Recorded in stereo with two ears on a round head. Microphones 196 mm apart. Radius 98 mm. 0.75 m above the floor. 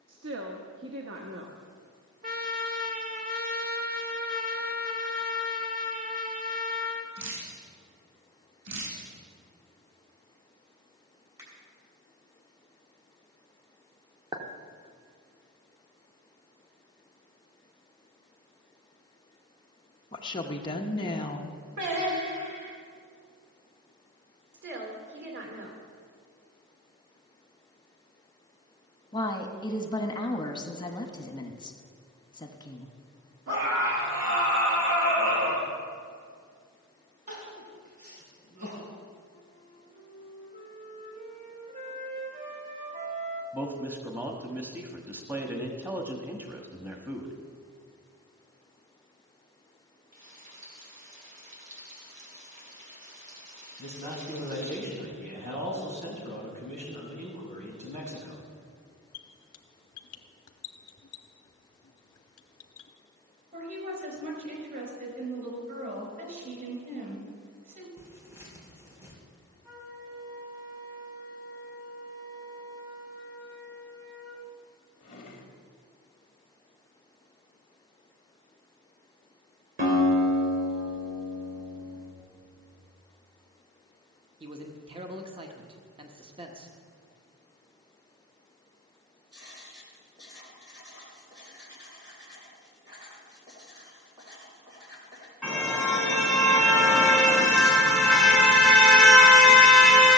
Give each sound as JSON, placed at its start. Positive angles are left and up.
{"t": 0.1, "sound": "a woman speaking", "side_deg": -55, "distance_m": 1.1}
{"t": 2.2, "sound": "a trumpet", "side_deg": -40, "distance_m": 1.2}
{"t": 7.2, "sound": "dripping", "side_deg": -55, "distance_m": 6.5}
{"t": 11.4, "sound": "a finger snap", "side_deg": -15, "distance_m": 5.5}
{"t": 14.3, "sound": "a clink", "side_deg": -15, "distance_m": 1.2}
{"t": 20.1, "sound": "a woman speaking", "side_deg": 20, "distance_m": 1.0}
{"t": 21.8, "sound": "singing", "side_deg": -80, "distance_m": 3.0}
{"t": 24.5, "sound": "a woman speaking", "side_deg": -50, "distance_m": 2.5}
{"t": 29.1, "sound": "a woman speaking", "side_deg": 20, "distance_m": 1.1}
{"t": 33.5, "sound": "a scream", "side_deg": -70, "distance_m": 6.0}
{"t": 37.3, "sound": "crying", "side_deg": -35, "distance_m": 5.0}
{"t": 39.3, "sound": "a flute", "side_deg": -35, "distance_m": 3.0}
{"t": 43.5, "sound": "a man speaking", "side_deg": -10, "distance_m": 1.3}
{"t": 50.1, "sound": "frying", "side_deg": -40, "distance_m": 4.0}
{"t": 53.8, "sound": "a man speaking", "side_deg": -35, "distance_m": 5.0}
{"t": 59.1, "sound": "a squeak", "side_deg": 75, "distance_m": 1.0}
{"t": 63.5, "sound": "a woman speaking", "side_deg": -40, "distance_m": 4.5}
{"t": 68.0, "sound": "tearing paper", "side_deg": -15, "distance_m": 2.5}
{"t": 69.6, "sound": "a flute", "side_deg": -15, "distance_m": 3.5}
{"t": 75.0, "sound": "a drawer", "side_deg": 35, "distance_m": 1.9}
{"t": 79.8, "sound": "a guitar", "side_deg": -40, "distance_m": 4.0}
{"t": 84.4, "sound": "a man speaking", "side_deg": -25, "distance_m": 1.1}
{"t": 89.3, "sound": "writing", "side_deg": -20, "distance_m": 4.0}
{"t": 95.4, "sound": "a car horn", "side_deg": 0, "distance_m": 3.5}